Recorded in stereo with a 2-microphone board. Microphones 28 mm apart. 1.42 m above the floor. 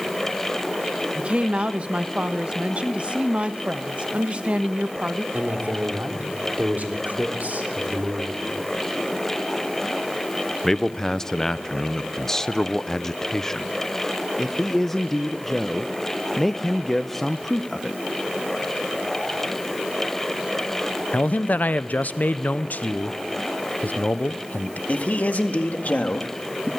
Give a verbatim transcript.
I came out, as my father has mentioned, to see my friends, understanding your party. On that very night, there was an eclipse of the moon. Mabel passed an afternoon of considerable agitation. If he is indeed Joe, make him give some proof of it. Tell him that I have just made known to you his noble and... If he is indeed Joe,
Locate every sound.
1.1 s a woman speaking: 40° right (ahead or behind), 1.1 m
5.3 s a man speaking: 65° right (ahead or behind), 3 m
10.6 s a man speaking: 15° left (ahead or behind), 0.7 m
14.4 s a man speaking: 10° left (ahead or behind), 0.6 m
21.1 s a man speaking: 70° left (ahead or behind), 0.7 m
24.9 s a man speaking: 65° left (ahead or behind), 1.7 m